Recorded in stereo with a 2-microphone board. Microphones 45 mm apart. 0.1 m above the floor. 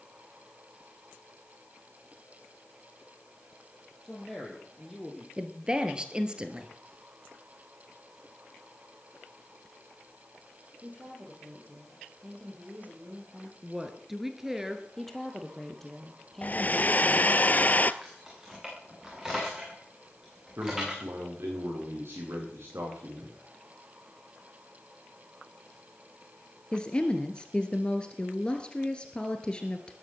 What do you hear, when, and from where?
4.0 s a man speaking: 5° left (ahead or behind), 3 m
5.4 s a woman speaking: 20° right (ahead or behind), 1.9 m
10.8 s a woman speaking: 35° right (ahead or behind), 5.5 m
13.6 s a woman speaking: 10° right (ahead or behind), 1.9 m
15.0 s a woman speaking: 5° left (ahead or behind), 3 m
16.4 s a hair dryer: 40° left (ahead or behind), 0.7 m
18.0 s keys jangling: 15° right (ahead or behind), 7.5 m
20.6 s a man speaking: 60° right (ahead or behind), 7.5 m
26.7 s a woman speaking: 20° left (ahead or behind), 1.8 m